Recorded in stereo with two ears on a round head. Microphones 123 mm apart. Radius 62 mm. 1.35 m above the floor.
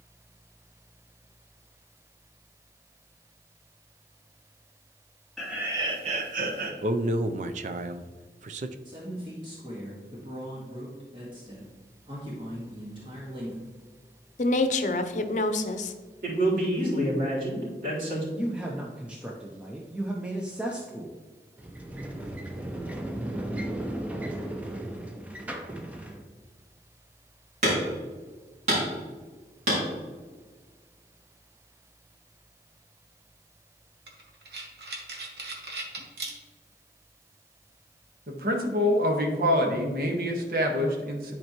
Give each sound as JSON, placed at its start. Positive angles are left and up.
{"t": 5.4, "sound": "laughter", "side_deg": 0, "distance_m": 1.0}
{"t": 6.8, "sound": "a man speaking", "side_deg": -55, "distance_m": 0.5}
{"t": 8.8, "sound": "a man speaking", "side_deg": -35, "distance_m": 1.6}
{"t": 14.4, "sound": "a woman speaking", "side_deg": 55, "distance_m": 0.7}
{"t": 16.2, "sound": "a man speaking", "side_deg": -75, "distance_m": 3.5}
{"t": 18.4, "sound": "a man speaking", "side_deg": -10, "distance_m": 0.6}
{"t": 21.6, "sound": "a sliding door", "side_deg": -10, "distance_m": 0.7}
{"t": 27.6, "sound": "hammering", "side_deg": -50, "distance_m": 3.5}
{"t": 34.1, "sound": "breathing", "side_deg": -80, "distance_m": 1.4}
{"t": 38.3, "sound": "a man speaking", "side_deg": -75, "distance_m": 1.4}